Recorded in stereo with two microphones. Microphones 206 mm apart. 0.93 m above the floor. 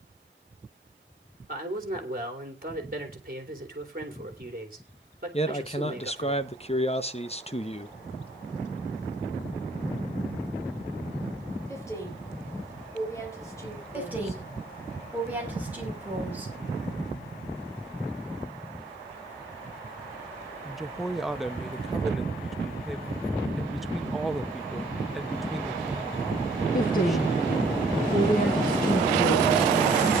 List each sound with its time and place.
1.5 s a man speaking: 45° right (ahead or behind), 3 m
5.3 s a man speaking: 30° left (ahead or behind), 0.9 m
11.7 s a woman speaking: 15° left (ahead or behind), 5.5 m
13.9 s a woman speaking: 10° right (ahead or behind), 5 m
20.6 s a woman speaking: centre (ahead or behind), 0.8 m
26.7 s a woman speaking: 45° left (ahead or behind), 1.5 m